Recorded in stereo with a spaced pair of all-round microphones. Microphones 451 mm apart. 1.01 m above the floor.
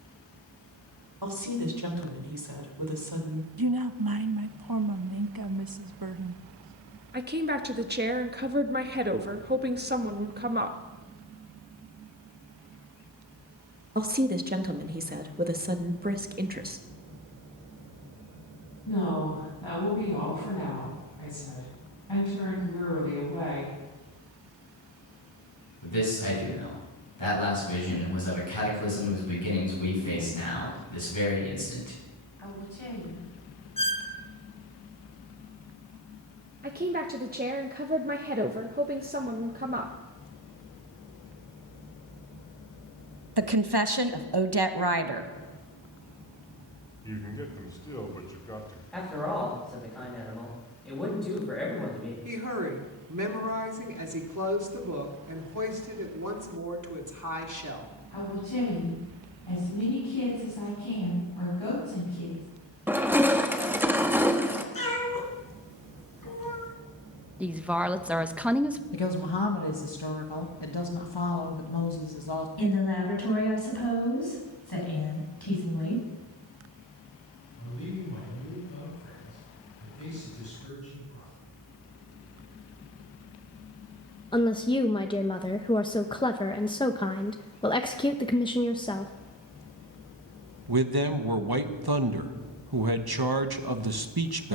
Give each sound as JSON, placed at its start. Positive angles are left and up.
{"t": 1.2, "sound": "a woman speaking", "side_deg": -60, "distance_m": 3.0}
{"t": 3.6, "sound": "a woman speaking", "side_deg": -50, "distance_m": 0.9}
{"t": 7.1, "sound": "a woman speaking", "side_deg": -20, "distance_m": 1.3}
{"t": 13.9, "sound": "a woman speaking", "side_deg": -20, "distance_m": 1.4}
{"t": 18.9, "sound": "a woman speaking", "side_deg": 80, "distance_m": 7.5}
{"t": 25.8, "sound": "a man speaking", "side_deg": 80, "distance_m": 9.0}
{"t": 32.4, "sound": "a woman speaking", "side_deg": 85, "distance_m": 7.5}
{"t": 33.8, "sound": "a squeak", "side_deg": 10, "distance_m": 1.1}
{"t": 36.6, "sound": "a woman speaking", "side_deg": -20, "distance_m": 0.9}
{"t": 43.4, "sound": "a woman speaking", "side_deg": -60, "distance_m": 1.2}
{"t": 47.0, "sound": "a man speaking", "side_deg": 10, "distance_m": 2.5}
{"t": 48.9, "sound": "a man speaking", "side_deg": 0, "distance_m": 6.0}
{"t": 52.2, "sound": "a woman speaking", "side_deg": -40, "distance_m": 2.5}
{"t": 58.1, "sound": "a woman speaking", "side_deg": 85, "distance_m": 8.5}
{"t": 62.9, "sound": "crushing", "side_deg": -5, "distance_m": 1.1}
{"t": 64.7, "sound": "a cat meowing", "side_deg": 50, "distance_m": 3.0}
{"t": 67.4, "sound": "a woman speaking", "side_deg": -5, "distance_m": 0.9}
{"t": 68.9, "sound": "a woman speaking", "side_deg": 65, "distance_m": 1.5}
{"t": 72.6, "sound": "a woman speaking", "side_deg": 55, "distance_m": 7.0}
{"t": 77.6, "sound": "a man speaking", "side_deg": 30, "distance_m": 7.5}
{"t": 84.3, "sound": "a woman speaking", "side_deg": 10, "distance_m": 0.8}
{"t": 90.7, "sound": "a man speaking", "side_deg": -55, "distance_m": 1.2}